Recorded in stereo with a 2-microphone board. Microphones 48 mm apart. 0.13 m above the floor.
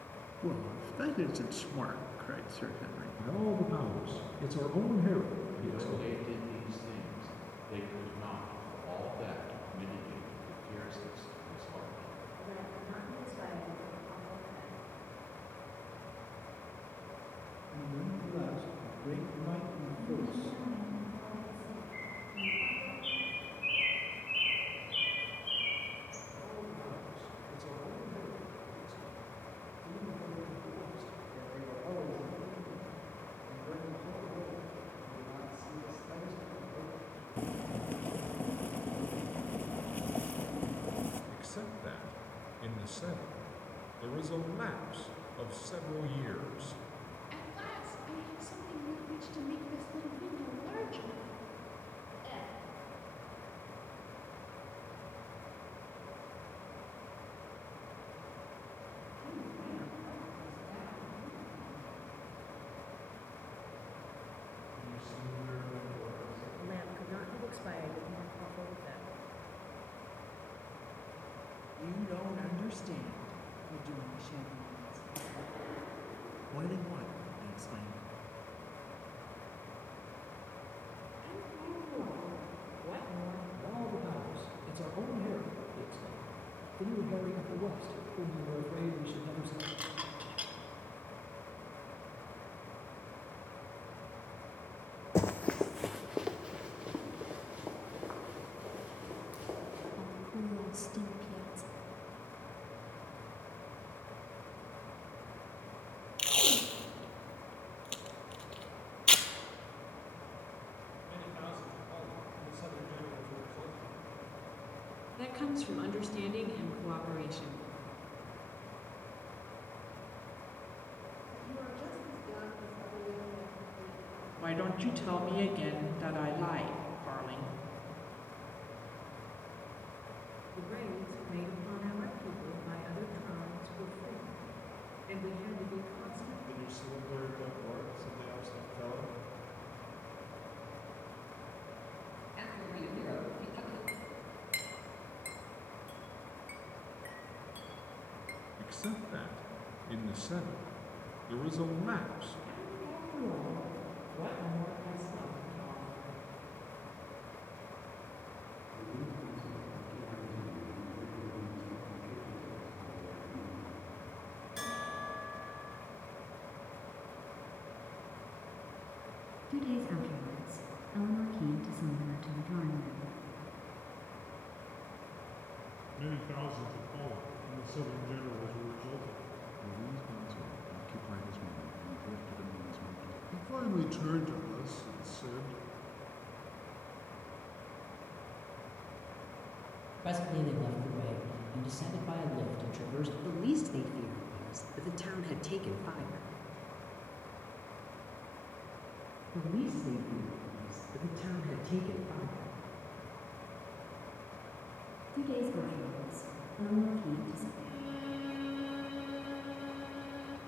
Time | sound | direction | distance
0.4 | a man speaking | 5° left (ahead or behind) | 1.1 m
3.2 | a man speaking | 25° left (ahead or behind) | 1.2 m
5.5 | a man speaking | 25° right (ahead or behind) | 3 m
12.4 | a woman speaking | 65° right (ahead or behind) | 7 m
17.7 | a man speaking | 45° left (ahead or behind) | 2 m
20.0 | a woman speaking | 40° right (ahead or behind) | 4 m
21.9 | a bird | 10° left (ahead or behind) | 5 m
26.3 | a man speaking | 5° right (ahead or behind) | 4.5 m
31.3 | a man speaking | 30° right (ahead or behind) | 6.5 m
37.4 | boiling | 40° left (ahead or behind) | 0.7 m
41.3 | a man speaking | 10° left (ahead or behind) | 1.4 m
47.3 | a man speaking | 15° left (ahead or behind) | 3 m
52.2 | a woman speaking | 50° left (ahead or behind) | 4 m
59.1 | a woman speaking | 75° right (ahead or behind) | 5 m
64.8 | a man speaking | 25° left (ahead or behind) | 4 m
66.6 | a woman speaking | 40° right (ahead or behind) | 1.6 m
71.8 | a woman speaking | 25° left (ahead or behind) | 1.1 m
75.2 | a gunshot | 35° left (ahead or behind) | 2.5 m
76.5 | a man speaking | 5° right (ahead or behind) | 1.5 m
81.2 | a woman speaking | 60° right (ahead or behind) | 3 m
83.6 | a man speaking | 45° right (ahead or behind) | 3 m
89.6 | dishes clattering | 35° right (ahead or behind) | 1.2 m
95.2 | running footsteps | 70° left (ahead or behind) | 0.5 m
100.0 | a woman speaking | 20° left (ahead or behind) | 1.1 m
106.2 | tape being pulled | 15° left (ahead or behind) | 0.8 m
111.1 | a man speaking | 60° left (ahead or behind) | 3.5 m
115.2 | a woman speaking | 5° right (ahead or behind) | 1.6 m
121.3 | a woman speaking | 5° left (ahead or behind) | 3.5 m
124.4 | a woman speaking | 30° left (ahead or behind) | 1.7 m
130.5 | a woman speaking | 45° right (ahead or behind) | 2 m
136.5 | a man speaking | 60° left (ahead or behind) | 2.5 m
142.4 | a man speaking | 60° left (ahead or behind) | 3.5 m
143.9 | a clink | 50° right (ahead or behind) | 1.8 m
148.6 | a man speaking | 20° right (ahead or behind) | 1.3 m
152.5 | a woman speaking | 50° right (ahead or behind) | 3 m
158.7 | a man speaking | 40° left (ahead or behind) | 7 m
164.6 | a bell | 15° right (ahead or behind) | 3 m
169.5 | a woman speaking | 20° right (ahead or behind) | 1.7 m
176.0 | a man speaking | 40° left (ahead or behind) | 2 m
179.6 | a man speaking | 20° left (ahead or behind) | 1.1 m
183.3 | a man speaking | 15° left (ahead or behind) | 1.1 m
190.0 | a man speaking | centre (ahead or behind) | 3.5 m
193.2 | a woman speaking | 15° right (ahead or behind) | 1.2 m
199.3 | a woman speaking | 35° right (ahead or behind) | 1.7 m
205.1 | a woman speaking | 65° left (ahead or behind) | 4.5 m
207.6 | a violin | 30° left (ahead or behind) | 4.5 m